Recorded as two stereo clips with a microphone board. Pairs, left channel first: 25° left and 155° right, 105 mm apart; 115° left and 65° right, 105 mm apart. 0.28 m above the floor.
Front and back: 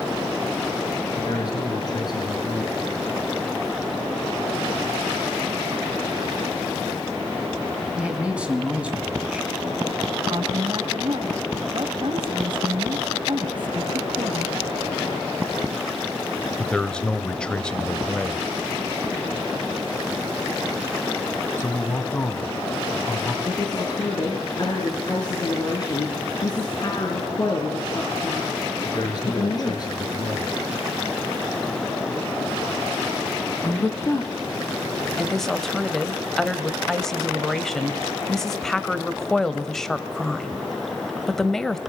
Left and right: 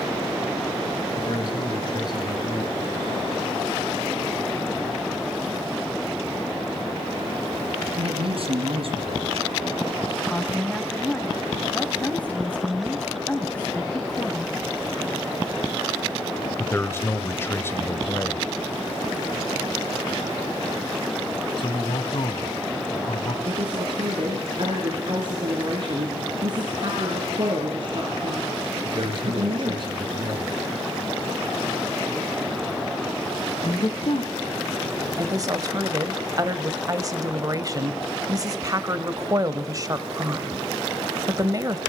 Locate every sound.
1.2 s a man speaking: 70° left, 4 m
8.0 s a man speaking: 80° right, 3 m
10.3 s a woman speaking: 175° right, 2 m
16.6 s a man speaking: 90° left, 1.1 m
21.6 s a man speaking: 90° left, 2.0 m
23.4 s a woman speaking: 25° right, 4.5 m
28.8 s a man speaking: 25° right, 4.5 m
33.6 s a woman speaking: 85° left, 2.5 m
35.2 s a woman speaking: 60° right, 1.2 m